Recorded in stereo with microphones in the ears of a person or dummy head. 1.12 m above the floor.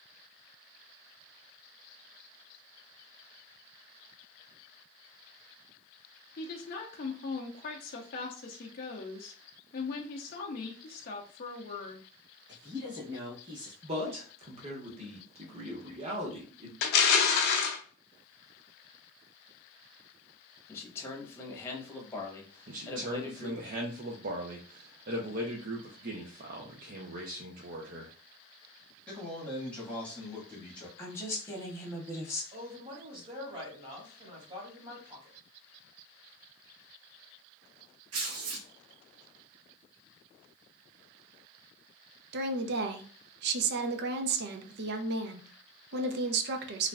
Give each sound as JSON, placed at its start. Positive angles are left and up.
{"t": 6.4, "sound": "a woman speaking", "side_deg": 40, "distance_m": 0.5}
{"t": 12.5, "sound": "a woman speaking", "side_deg": -20, "distance_m": 1.1}
{"t": 13.8, "sound": "a man speaking", "side_deg": -35, "distance_m": 1.0}
{"t": 16.8, "sound": "crushing", "side_deg": 55, "distance_m": 0.5}
{"t": 20.7, "sound": "a man speaking", "side_deg": 15, "distance_m": 0.9}
{"t": 22.7, "sound": "a man speaking", "side_deg": -50, "distance_m": 0.6}
{"t": 29.1, "sound": "a man speaking", "side_deg": 10, "distance_m": 1.2}
{"t": 31.0, "sound": "a woman speaking", "side_deg": 10, "distance_m": 0.9}
{"t": 32.5, "sound": "a woman speaking", "side_deg": -35, "distance_m": 2.0}
{"t": 38.1, "sound": "tearing paper", "side_deg": -80, "distance_m": 0.8}
{"t": 42.3, "sound": "a woman speaking", "side_deg": -60, "distance_m": 0.6}